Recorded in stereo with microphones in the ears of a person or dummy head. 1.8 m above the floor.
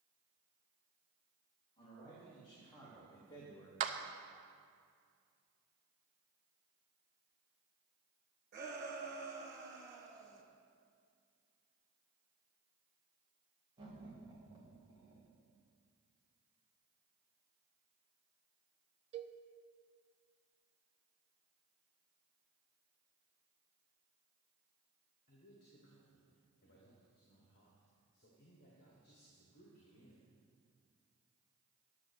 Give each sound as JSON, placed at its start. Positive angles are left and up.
{"t": 1.8, "sound": "a man speaking", "side_deg": 20, "distance_m": 2.5}
{"t": 3.8, "sound": "a clap", "side_deg": -40, "distance_m": 0.7}
{"t": 8.5, "sound": "a shout", "side_deg": -55, "distance_m": 1.9}
{"t": 13.8, "sound": "laughter", "side_deg": -25, "distance_m": 2.5}
{"t": 19.1, "sound": "a cowbell", "side_deg": -35, "distance_m": 0.7}
{"t": 25.3, "sound": "a man speaking", "side_deg": 50, "distance_m": 1.7}